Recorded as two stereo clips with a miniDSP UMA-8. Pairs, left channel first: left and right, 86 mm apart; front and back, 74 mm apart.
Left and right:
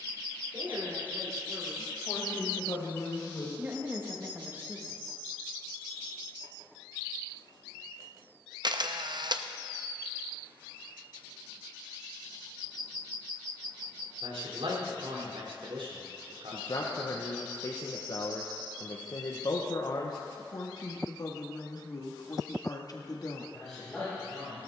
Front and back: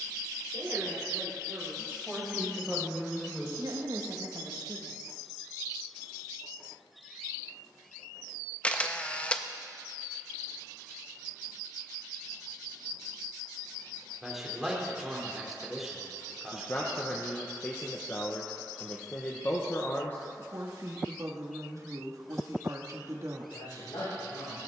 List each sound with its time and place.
0.5 s a woman speaking: 130° right, 3 m
2.0 s a woman speaking: 85° left, 4.5 m
3.6 s a woman speaking: 155° right, 1.5 m
8.6 s a camera shutter: 75° right, 0.6 m
14.2 s a man speaking: 95° right, 3 m
16.5 s a man speaking: 60° left, 1.1 m
20.5 s a woman speaking: 135° left, 1.6 m
23.5 s a man speaking: 5° left, 6 m